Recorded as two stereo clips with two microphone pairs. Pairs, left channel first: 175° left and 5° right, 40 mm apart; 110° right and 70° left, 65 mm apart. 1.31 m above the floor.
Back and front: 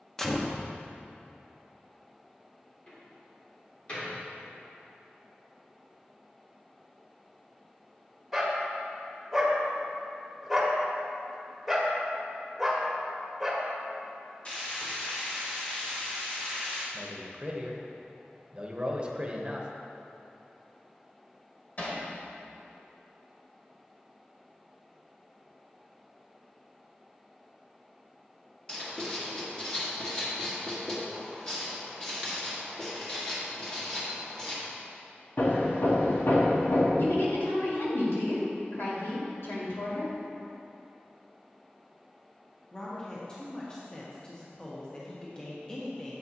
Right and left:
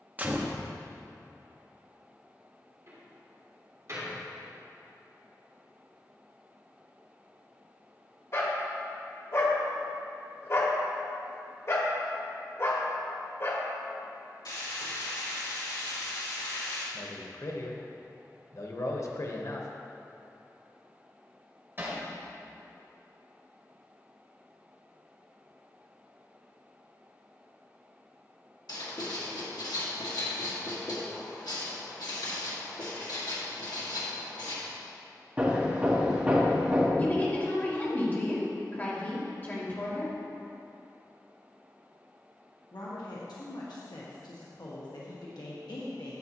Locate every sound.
0.2 s a gunshot: 105° left, 0.7 m
2.9 s a door slam: 115° left, 3 m
8.3 s a dog barking: 95° right, 1.4 m
14.4 s frying: 120° right, 3 m
16.9 s a man speaking: 70° right, 1.1 m
21.8 s hammering: 130° left, 1.9 m
28.7 s writing: 110° right, 1.8 m
35.4 s hammering: 140° left, 1.3 m
37.0 s a woman speaking: 170° right, 2.5 m
42.7 s a woman speaking: 115° right, 1.2 m